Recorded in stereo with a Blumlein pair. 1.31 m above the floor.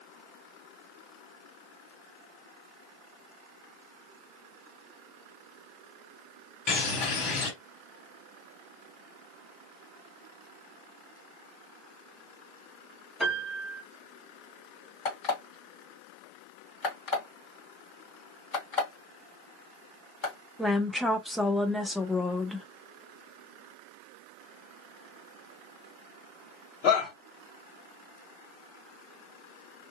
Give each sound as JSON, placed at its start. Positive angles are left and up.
{"t": 6.7, "sound": "a bird", "azimuth_deg": 45, "distance_m": 2.0}
{"t": 13.2, "sound": "a piano", "azimuth_deg": -10, "distance_m": 1.6}
{"t": 15.1, "sound": "an alarm clock", "azimuth_deg": 40, "distance_m": 1.9}
{"t": 20.6, "sound": "a woman speaking", "azimuth_deg": 0, "distance_m": 0.7}
{"t": 26.8, "sound": "a shout", "azimuth_deg": 40, "distance_m": 1.5}